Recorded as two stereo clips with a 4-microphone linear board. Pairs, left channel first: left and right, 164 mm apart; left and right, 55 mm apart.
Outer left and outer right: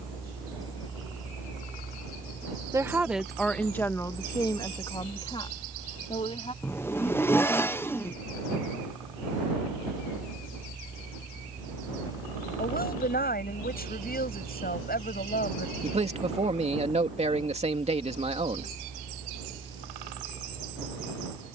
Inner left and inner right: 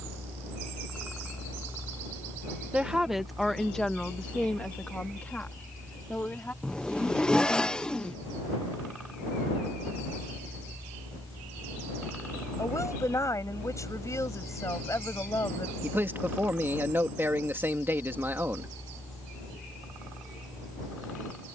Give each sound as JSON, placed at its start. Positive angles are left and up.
{"t": 2.7, "sound": "a woman speaking", "side_deg": -20}
{"t": 6.6, "sound": "a zipper", "side_deg": 15}
{"t": 12.6, "sound": "a woman speaking", "side_deg": 70}
{"t": 15.8, "sound": "a man speaking", "side_deg": -40}